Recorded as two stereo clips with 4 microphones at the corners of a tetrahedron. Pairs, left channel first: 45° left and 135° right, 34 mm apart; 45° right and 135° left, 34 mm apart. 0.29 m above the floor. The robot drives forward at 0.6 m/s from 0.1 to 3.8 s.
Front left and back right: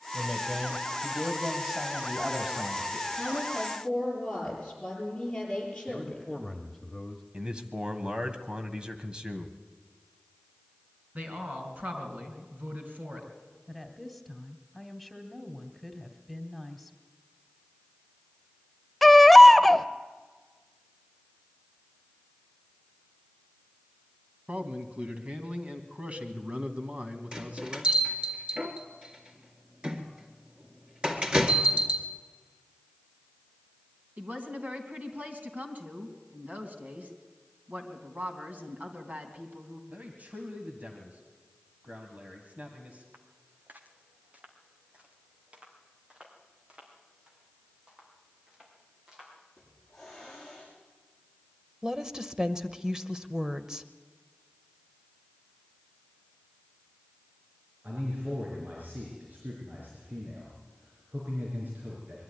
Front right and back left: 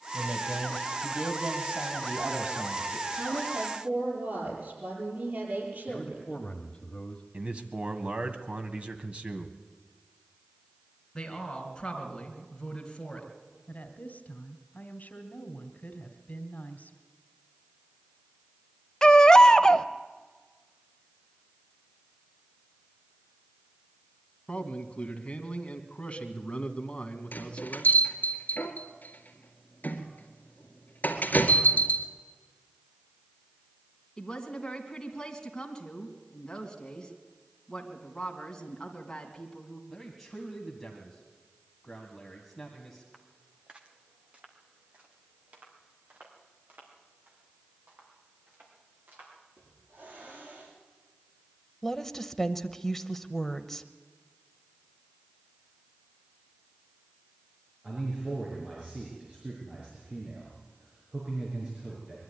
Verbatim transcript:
And again, he gave them some of the other songs. Thomas had four wives, by whom he had eight children. In this form, large quantities are consumed. They all, probably, voted for it. But at this time, I am sure no one could have been nicer. Problem included handling and crushing the run of the mine without selection. It wasn't a very pretty place to come to in those days. What with the robbers and other bad people who... Very truly the devils, growled Larry, snapping his... Let us dispense with useless words. I leaned forward in my seat to scrutinize the female, hoping against hope that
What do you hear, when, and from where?
0.1 s a man speaking: 140° left, 1.7 m; by 3.0 s 165° left, 3 m
3.1 s a woman speaking: 115° left, 7.5 m; by 6.4 s 120° left, 7.5 m
5.9 s a man speaking: 40° right, 1.2 m
7.3 s a man speaking: 170° left, 1.6 m
11.2 s a man speaking: 115° right, 3.5 m
13.7 s a woman speaking: 50° right, 2 m
19.0 s a baby crying: 35° right, 0.6 m
24.5 s a man speaking: 100° right, 1.9 m
27.3 s a bell: 75° right, 2.0 m
34.2 s a woman speaking: 115° right, 3 m
39.9 s a man speaking: 130° right, 1.9 m
43.1 s footsteps: 150° right, 2 m; by 49.3 s 155° left, 7.5 m
49.6 s a hiss: 125° left, 6.5 m
51.8 s a woman speaking: 115° right, 0.9 m
57.8 s a man speaking: 170° right, 5 m